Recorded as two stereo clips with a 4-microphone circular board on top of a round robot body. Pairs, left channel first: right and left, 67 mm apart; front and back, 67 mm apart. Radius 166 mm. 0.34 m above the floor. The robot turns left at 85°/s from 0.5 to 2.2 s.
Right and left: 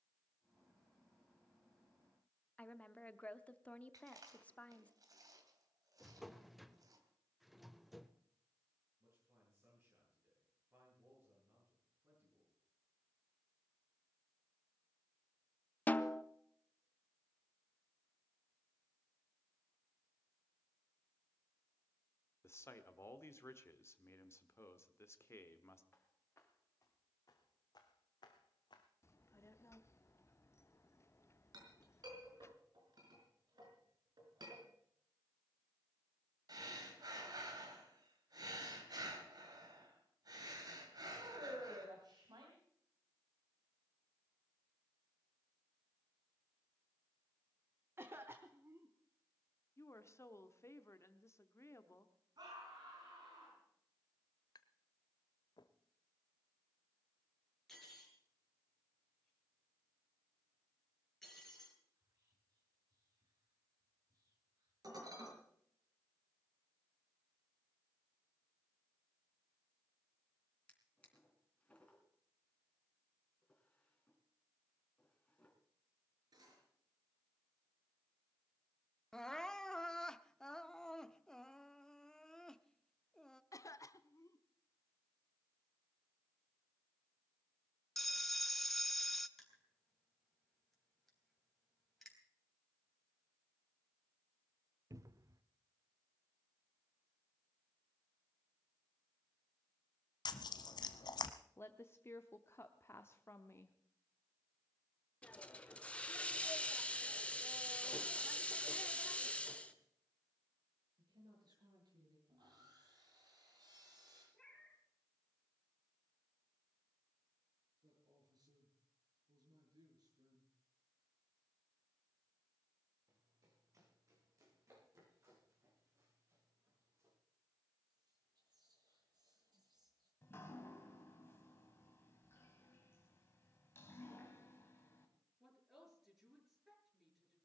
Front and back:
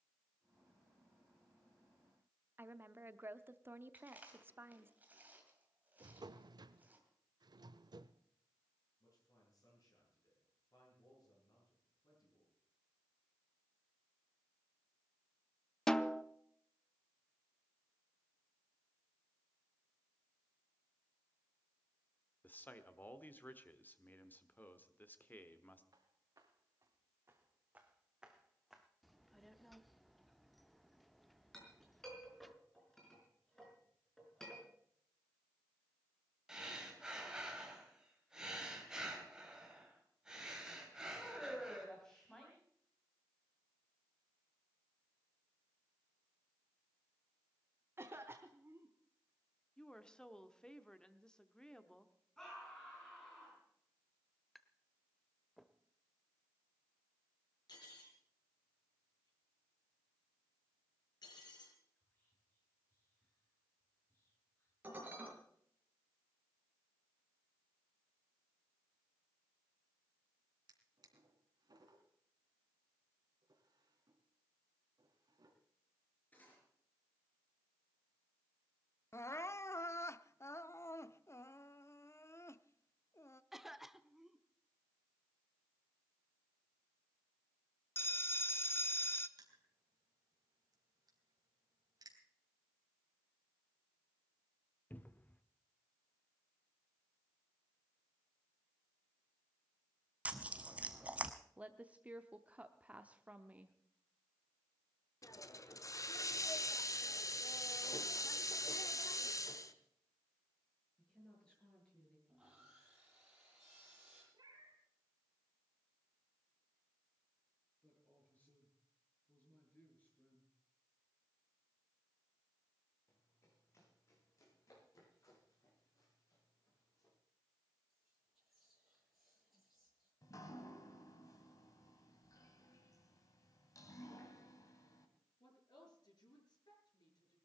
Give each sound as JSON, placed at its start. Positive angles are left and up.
{"t": 2.6, "sound": "a woman speaking", "azimuth_deg": -150, "distance_m": 1.0}
{"t": 3.9, "sound": "chewing", "azimuth_deg": 115, "distance_m": 3.0}
{"t": 6.0, "sound": "a drawer", "azimuth_deg": 175, "distance_m": 0.7}
{"t": 9.0, "sound": "a man speaking", "azimuth_deg": 40, "distance_m": 8.5}
{"t": 15.9, "sound": "a snare drum", "azimuth_deg": -70, "distance_m": 1.0}
{"t": 22.4, "sound": "a man speaking", "azimuth_deg": -55, "distance_m": 1.6}
{"t": 25.9, "sound": "footsteps", "azimuth_deg": -155, "distance_m": 2.5}
{"t": 29.0, "sound": "a child speaking", "azimuth_deg": -90, "distance_m": 0.9}
{"t": 31.5, "sound": "a clink", "azimuth_deg": 85, "distance_m": 5.5}
{"t": 36.5, "sound": "breathing", "azimuth_deg": 100, "distance_m": 3.5}
{"t": 41.1, "sound": "a woman speaking", "azimuth_deg": 80, "distance_m": 3.0}
{"t": 48.0, "sound": "a cough", "azimuth_deg": 135, "distance_m": 1.2}
{"t": 49.8, "sound": "a woman speaking", "azimuth_deg": -75, "distance_m": 1.4}
{"t": 52.4, "sound": "a scream", "azimuth_deg": 85, "distance_m": 6.0}
{"t": 54.5, "sound": "tapping", "azimuth_deg": -85, "distance_m": 1.0}
{"t": 57.7, "sound": "cutlery clinking", "azimuth_deg": -5, "distance_m": 5.5}
{"t": 62.0, "sound": "whispering", "azimuth_deg": 60, "distance_m": 6.5}
{"t": 64.8, "sound": "dishes clattering", "azimuth_deg": 115, "distance_m": 5.5}
{"t": 70.7, "sound": "a drawer", "azimuth_deg": -165, "distance_m": 3.0}
{"t": 76.3, "sound": "cutlery clinking", "azimuth_deg": 65, "distance_m": 4.5}
{"t": 79.1, "sound": "crying", "azimuth_deg": -15, "distance_m": 0.8}
{"t": 83.5, "sound": "a cough", "azimuth_deg": -95, "distance_m": 1.2}
{"t": 88.0, "sound": "a bell", "azimuth_deg": -5, "distance_m": 1.1}
{"t": 89.4, "sound": "crushing", "azimuth_deg": -175, "distance_m": 3.5}
{"t": 94.9, "sound": "a cupboard door", "azimuth_deg": 60, "distance_m": 0.8}
{"t": 100.2, "sound": "tearing paper", "azimuth_deg": -110, "distance_m": 0.5}
{"t": 101.6, "sound": "a woman speaking", "azimuth_deg": -120, "distance_m": 1.0}
{"t": 105.2, "sound": "a hiss", "azimuth_deg": -20, "distance_m": 1.5}
{"t": 111.0, "sound": "a woman speaking", "azimuth_deg": 75, "distance_m": 9.0}
{"t": 112.3, "sound": "sawing", "azimuth_deg": 100, "distance_m": 9.5}
{"t": 114.3, "sound": "a cat meowing", "azimuth_deg": -175, "distance_m": 4.5}
{"t": 117.8, "sound": "a man speaking", "azimuth_deg": 65, "distance_m": 7.5}
{"t": 123.1, "sound": "running footsteps", "azimuth_deg": 50, "distance_m": 6.5}
{"t": 127.9, "sound": "whispering", "azimuth_deg": 90, "distance_m": 8.5}
{"t": 130.2, "sound": "dripping", "azimuth_deg": -35, "distance_m": 1.9}
{"t": 135.4, "sound": "a woman speaking", "azimuth_deg": 5, "distance_m": 7.0}